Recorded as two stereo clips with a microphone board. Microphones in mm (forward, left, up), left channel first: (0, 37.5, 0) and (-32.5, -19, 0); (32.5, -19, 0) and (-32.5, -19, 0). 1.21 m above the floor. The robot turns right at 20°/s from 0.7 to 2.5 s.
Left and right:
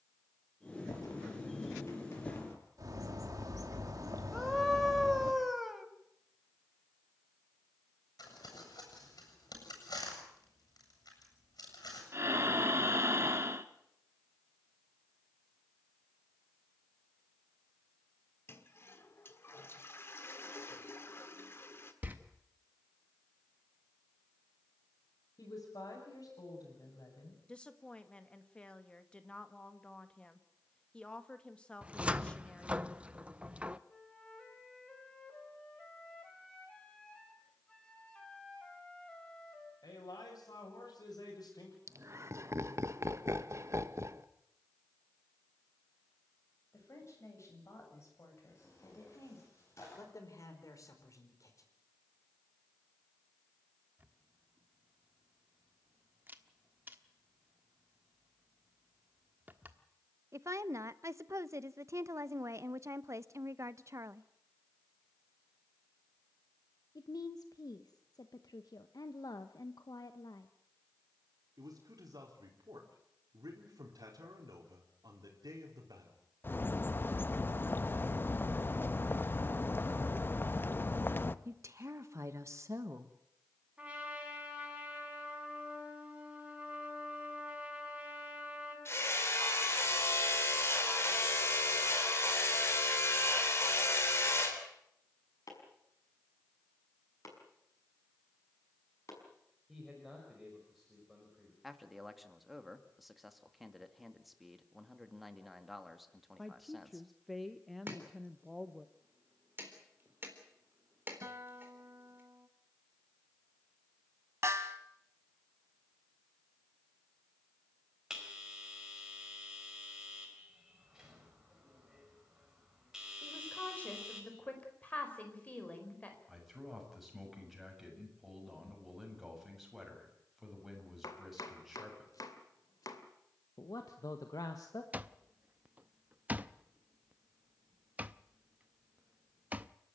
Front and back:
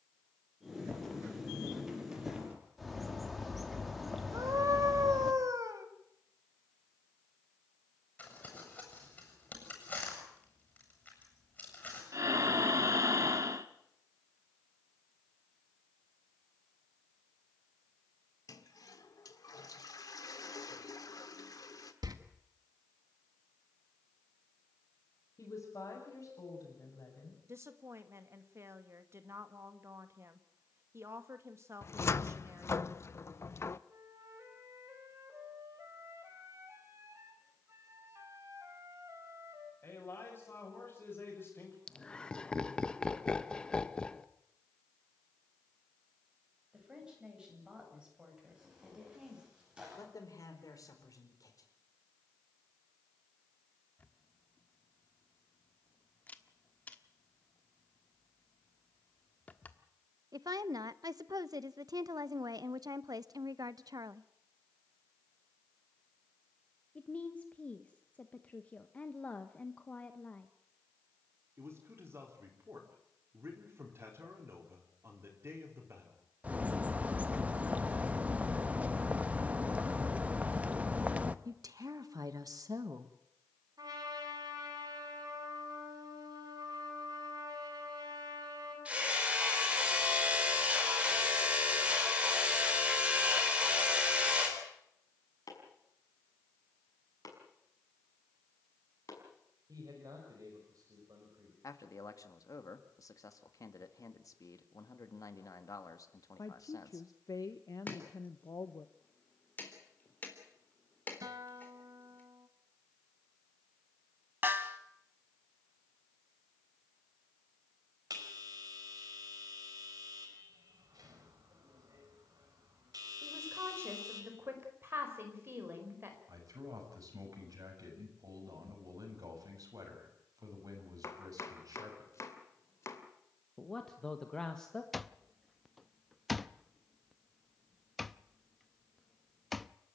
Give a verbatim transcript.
He was five years older than Levin. Disappointment and failure did not long daunt him. He offered himself as missionary work. A livestock horse is a distinct... The French nation bought this portrait, and it hangs. Let them have their suppers in the kitchen. If I am not, I suppose it is the tantalizing way in which I am placed in regard to Charlie. It means peace, said Petruchio, and love and quiet life. It was Kutuzov's report, written from Tataranova on the day of the battle. You terrified us so. He had not been able to sleep on the previous... After the election was over, the successful candidate handed Speed one hundred ninety-nine dollars and twenty-five cents. My teachers, Fay and Lieutenant Baldwin. He was conscious of the quick passing feeling that... I threw off the smoking jacket and pulled on a woolen golfing sweater, for the wind was brisk and sharpest. What though the grass... The...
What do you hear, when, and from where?
0.9 s a rattle: 80° left, 4.5 m; by 2.7 s 110° left, 4.5 m
2.8 s a bird: 95° right, 2.5 m
4.3 s a scream: 150° left, 2.5 m
8.2 s crumpling: 65° left, 7.5 m
12.1 s breathing: 160° right, 1.1 m
18.5 s a toilet flushing: 10° left, 1.6 m
22.0 s a door slam: 175° left, 1.7 m
25.4 s a woman speaking: 35° left, 6 m
27.5 s a woman speaking: 135° left, 1.8 m
31.8 s a cupboard door: 50° right, 0.6 m
33.9 s a flute: 135° left, 3.5 m
39.8 s a man speaking: 55° left, 6.5 m
41.9 s laughter: 80° right, 1.2 m
46.7 s a woman speaking: 100° left, 8.5 m
48.4 s tearing paper: 105° left, 10 m
50.0 s a man speaking: 25° left, 4.5 m
54.0 s a camera shutter: 65° right, 1.2 m
60.3 s a woman speaking: 165° right, 0.8 m
67.0 s a woman speaking: 65° left, 1.2 m
71.6 s a man speaking: 130° right, 4.5 m
76.4 s a bird: 115° left, 0.7 m
81.5 s a woman speaking: 160° right, 1.5 m
83.8 s a trumpet: 165° left, 7 m
88.8 s hammering: 110° left, 4 m
95.5 s chopping: 25° left, 5.5 m
99.7 s a man speaking: 150° left, 5 m
101.6 s a man speaking: 30° right, 2 m
106.4 s a woman speaking: 30° right, 0.8 m
107.9 s chopping: 65° right, 4 m
111.2 s a guitar: 165° right, 1.4 m
114.4 s a snare drum: 140° right, 1.5 m
118.1 s a bell: 160° left, 5 m
123.2 s a woman speaking: 125° left, 5 m
126.3 s a man speaking: 155° left, 7 m
131.0 s chopping: 40° left, 2.5 m
133.6 s a man speaking: 80° left, 1.6 m
134.9 s an alarm clock: 90° right, 0.6 m